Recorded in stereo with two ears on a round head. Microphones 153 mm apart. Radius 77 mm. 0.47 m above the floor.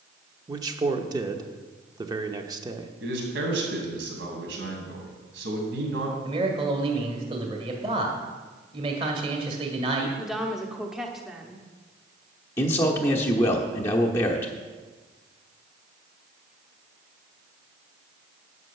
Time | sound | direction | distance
0.5 | a man speaking | 25° right (ahead or behind) | 0.7 m
3.0 | a man speaking | 75° right (ahead or behind) | 2.5 m
6.2 | a man speaking | 30° right (ahead or behind) | 1.7 m
10.2 | a woman speaking | 5° right (ahead or behind) | 0.9 m
12.6 | a man speaking | 15° left (ahead or behind) | 0.8 m